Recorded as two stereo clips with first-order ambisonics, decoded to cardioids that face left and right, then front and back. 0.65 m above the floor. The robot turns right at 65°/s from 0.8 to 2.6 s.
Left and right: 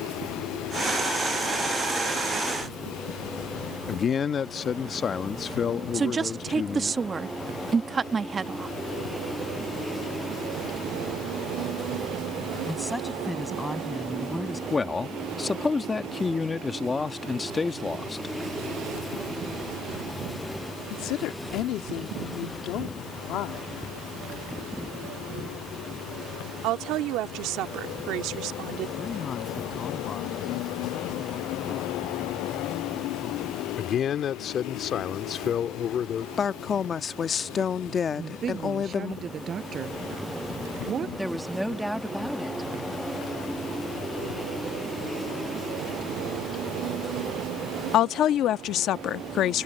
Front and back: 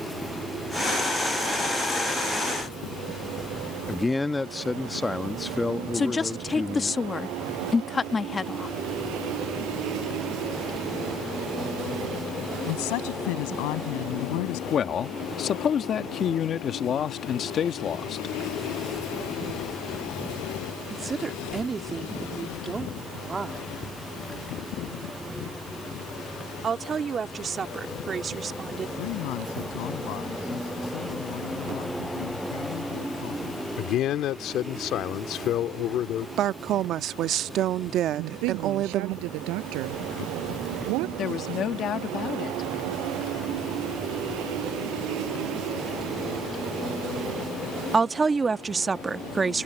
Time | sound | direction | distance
3.9 | a man speaking | 70° left | ?
5.9 | a woman speaking | 45° right | ?
12.7 | a woman speaking | straight ahead | ?
14.7 | a man speaking | 25° left | ?
20.9 | a woman speaking | 110° left | ?
26.6 | a woman speaking | 115° right | ?
29.0 | a man speaking | 25° left | ?
33.8 | a man speaking | 35° left | ?
36.4 | a woman speaking | 150° left | ?
38.1 | a woman speaking | 155° right | ?
41.2 | a woman speaking | straight ahead | ?
47.9 | a woman speaking | 110° left | ?